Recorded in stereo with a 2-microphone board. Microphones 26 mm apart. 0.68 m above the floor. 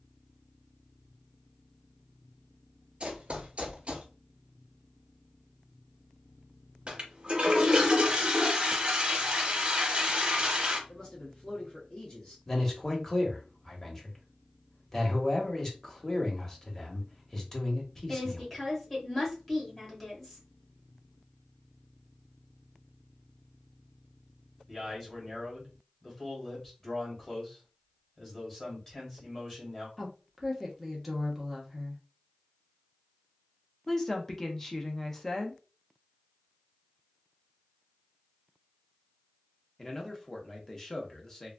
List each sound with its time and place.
3.0 s running footsteps: 40° right (ahead or behind), 0.9 m
6.9 s a toilet flushing: 40° right (ahead or behind), 0.9 m
10.9 s a man speaking: 25° left (ahead or behind), 1.1 m
12.5 s a man speaking: 15° left (ahead or behind), 0.9 m
18.1 s a woman speaking: 15° left (ahead or behind), 1.6 m
24.7 s a man speaking: 10° left (ahead or behind), 1.6 m
30.0 s a woman speaking: 5° right (ahead or behind), 1.0 m
33.9 s a woman speaking: 10° left (ahead or behind), 0.5 m
39.8 s a man speaking: 10° left (ahead or behind), 0.7 m